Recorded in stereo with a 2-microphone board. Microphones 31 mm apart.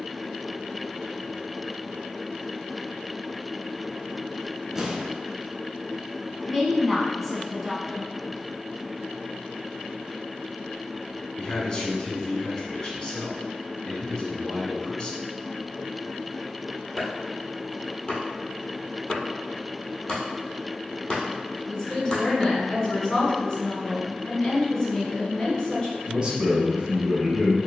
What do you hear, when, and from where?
4.8 s an explosion: 15° right (ahead or behind), 0.9 m
6.5 s a woman speaking: 5° right (ahead or behind), 1.0 m
11.4 s a man speaking: 20° left (ahead or behind), 1.4 m
17.0 s chopping: 15° left (ahead or behind), 1.9 m
21.7 s a woman speaking: 15° left (ahead or behind), 1.8 m
26.1 s a man speaking: 30° right (ahead or behind), 1.2 m